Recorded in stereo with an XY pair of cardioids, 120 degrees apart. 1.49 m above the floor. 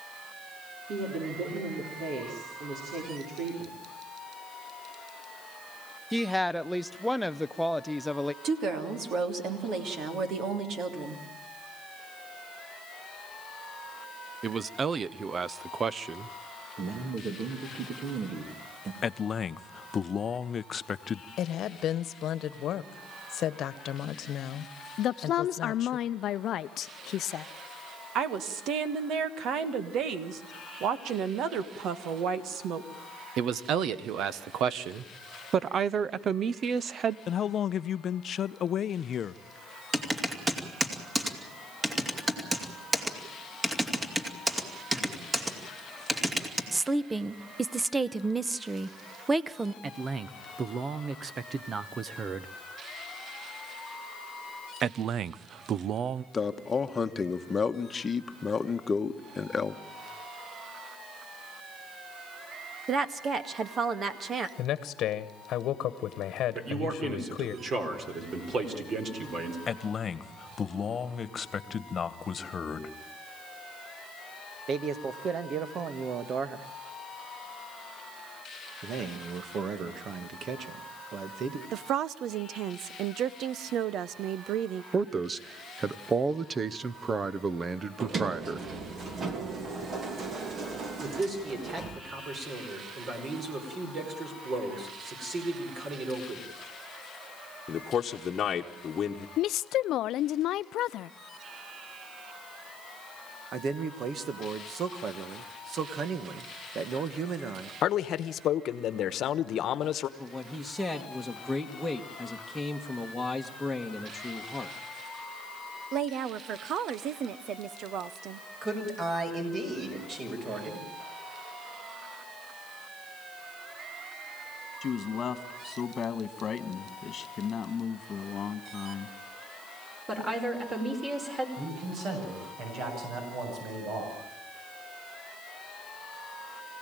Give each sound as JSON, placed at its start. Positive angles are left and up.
{"t": 0.9, "sound": "a woman speaking", "azimuth_deg": -65, "distance_m": 4.5}
{"t": 6.1, "sound": "a woman speaking", "azimuth_deg": 5, "distance_m": 0.5}
{"t": 8.4, "sound": "a woman speaking", "azimuth_deg": -55, "distance_m": 3.0}
{"t": 14.4, "sound": "a man speaking", "azimuth_deg": -35, "distance_m": 0.6}
{"t": 16.8, "sound": "a man speaking", "azimuth_deg": -45, "distance_m": 2.5}
{"t": 19.0, "sound": "a man speaking", "azimuth_deg": 35, "distance_m": 0.7}
{"t": 21.4, "sound": "a woman speaking", "azimuth_deg": 60, "distance_m": 1.2}
{"t": 25.0, "sound": "a woman speaking", "azimuth_deg": 60, "distance_m": 0.7}
{"t": 28.1, "sound": "a woman speaking", "azimuth_deg": -65, "distance_m": 1.8}
{"t": 33.4, "sound": "a man speaking", "azimuth_deg": -70, "distance_m": 1.2}
{"t": 35.5, "sound": "a woman speaking", "azimuth_deg": -45, "distance_m": 0.7}
{"t": 37.3, "sound": "a man speaking", "azimuth_deg": 45, "distance_m": 0.7}
{"t": 39.9, "sound": "typing on a keyboard", "azimuth_deg": -20, "distance_m": 2.5}
{"t": 46.7, "sound": "a woman speaking", "azimuth_deg": -20, "distance_m": 0.9}
{"t": 49.8, "sound": "a man speaking", "azimuth_deg": -40, "distance_m": 0.9}
{"t": 54.8, "sound": "a man speaking", "azimuth_deg": -50, "distance_m": 0.6}
{"t": 56.3, "sound": "a man speaking", "azimuth_deg": 25, "distance_m": 1.2}
{"t": 62.9, "sound": "a woman speaking", "azimuth_deg": -45, "distance_m": 1.7}
{"t": 64.6, "sound": "a man speaking", "azimuth_deg": 65, "distance_m": 1.2}
{"t": 66.5, "sound": "a man speaking", "azimuth_deg": -45, "distance_m": 4.0}
{"t": 69.7, "sound": "a man speaking", "azimuth_deg": 35, "distance_m": 1.5}
{"t": 74.7, "sound": "a man speaking", "azimuth_deg": -50, "distance_m": 1.5}
{"t": 78.8, "sound": "a man speaking", "azimuth_deg": -50, "distance_m": 2.0}
{"t": 81.7, "sound": "a woman speaking", "azimuth_deg": -65, "distance_m": 0.7}
{"t": 84.9, "sound": "a man speaking", "azimuth_deg": -30, "distance_m": 0.8}
{"t": 88.0, "sound": "a sliding door", "azimuth_deg": -45, "distance_m": 2.5}
{"t": 91.0, "sound": "a man speaking", "azimuth_deg": -45, "distance_m": 5.0}
{"t": 97.7, "sound": "a man speaking", "azimuth_deg": 40, "distance_m": 1.2}
{"t": 99.4, "sound": "a woman speaking", "azimuth_deg": 65, "distance_m": 0.5}
{"t": 103.5, "sound": "a man speaking", "azimuth_deg": -50, "distance_m": 1.6}
{"t": 107.8, "sound": "a man speaking", "azimuth_deg": 60, "distance_m": 1.2}
{"t": 110.2, "sound": "a man speaking", "azimuth_deg": 0, "distance_m": 1.5}
{"t": 115.9, "sound": "a woman speaking", "azimuth_deg": -65, "distance_m": 0.9}
{"t": 118.6, "sound": "a man speaking", "azimuth_deg": -40, "distance_m": 6.5}
{"t": 124.8, "sound": "a man speaking", "azimuth_deg": 40, "distance_m": 1.6}
{"t": 130.1, "sound": "a woman speaking", "azimuth_deg": -25, "distance_m": 5.0}
{"t": 131.6, "sound": "a man speaking", "azimuth_deg": -60, "distance_m": 8.0}